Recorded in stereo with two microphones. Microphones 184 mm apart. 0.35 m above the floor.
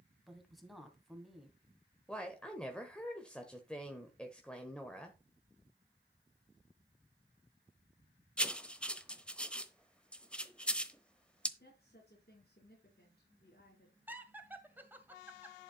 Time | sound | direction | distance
0.3 | a man speaking | centre (ahead or behind) | 2.5 m
2.1 | a woman speaking | 5° left (ahead or behind) | 1.3 m
8.4 | writing | 5° left (ahead or behind) | 0.9 m
11.6 | a woman speaking | 60° left (ahead or behind) | 4 m
14.1 | laughter | 10° right (ahead or behind) | 2.0 m